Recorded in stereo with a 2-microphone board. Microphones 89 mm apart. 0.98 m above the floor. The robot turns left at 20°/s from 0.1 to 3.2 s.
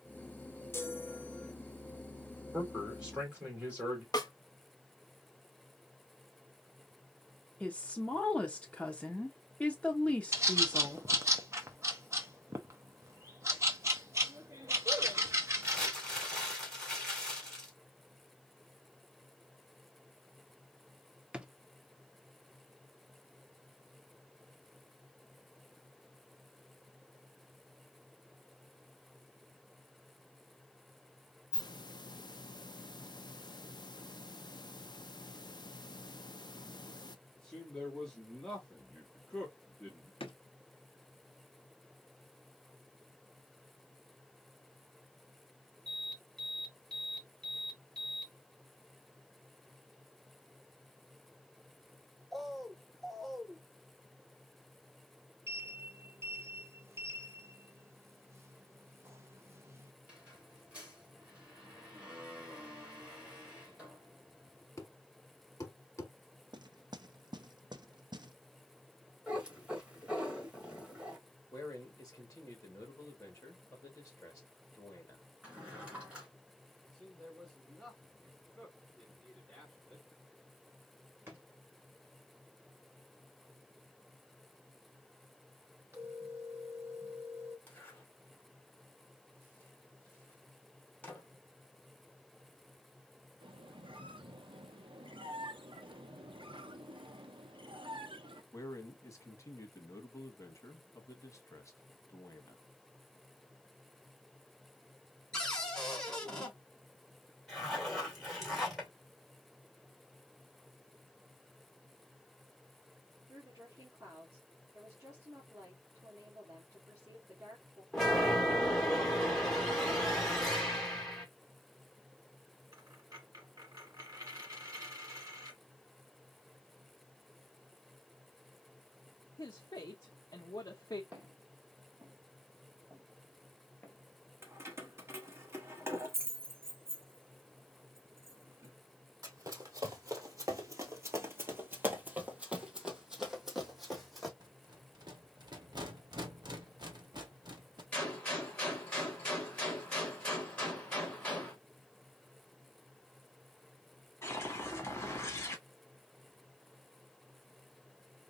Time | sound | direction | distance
0.7 | a chime | 25° left (ahead or behind) | 0.5 m
2.5 | a man speaking | 5° right (ahead or behind) | 3 m
4.1 | a snare drum | 45° left (ahead or behind) | 0.8 m
7.6 | a woman speaking | 15° left (ahead or behind) | 0.6 m
10.3 | a bird | 30° right (ahead or behind) | 0.8 m
15.6 | crumpling | 5° left (ahead or behind) | 4 m
21.3 | a drawer | 10° right (ahead or behind) | 0.5 m
31.5 | a hiss | 50° left (ahead or behind) | 0.5 m
37.4 | a man speaking | 10° left (ahead or behind) | 1.7 m
40.2 | a drawer | 80° left | 0.8 m
45.9 | an alarm | 5° left (ahead or behind) | 4 m
52.3 | a bird | centre (ahead or behind) | 0.6 m
55.5 | a sliding door | 30° right (ahead or behind) | 0.7 m
60.0 | a squeak | 10° right (ahead or behind) | 3 m
64.8 | a thud | 35° left (ahead or behind) | 1.0 m
66.5 | knocking | 55° right (ahead or behind) | 0.5 m
69.3 | a cat meowing | 15° right (ahead or behind) | 2.0 m
71.5 | a man speaking | 25° left (ahead or behind) | 1.6 m
75.4 | a drawer | 15° right (ahead or behind) | 2.5 m
76.8 | a man speaking | 5° left (ahead or behind) | 3.5 m
81.3 | a drawer | 25° right (ahead or behind) | 2 m
85.9 | a phone ringing | 25° right (ahead or behind) | 4 m
87.7 | a zipper | 15° left (ahead or behind) | 2 m
93.4 | a squeak | 70° right (ahead or behind) | 0.7 m
98.5 | a man speaking | 35° left (ahead or behind) | 1.1 m
105.3 | a cupboard door | 10° left (ahead or behind) | 1.7 m
107.5 | a zipper | centre (ahead or behind) | 3 m
113.3 | a woman speaking | 35° right (ahead or behind) | 2.5 m
117.9 | a chime | 5° left (ahead or behind) | 2 m
122.7 | a dropped coin | 40° right (ahead or behind) | 1.6 m
129.4 | a woman speaking | 50° left (ahead or behind) | 0.7 m
131.1 | footsteps | 15° right (ahead or behind) | 2.5 m
134.4 | keys jangling | 30° right (ahead or behind) | 1.1 m
139.2 | running footsteps | 40° right (ahead or behind) | 1.5 m
144.4 | a rattle | 55° right (ahead or behind) | 1.2 m
147.9 | a gunshot | 10° left (ahead or behind) | 2 m
154.2 | a whoosh | 30° left (ahead or behind) | 1.9 m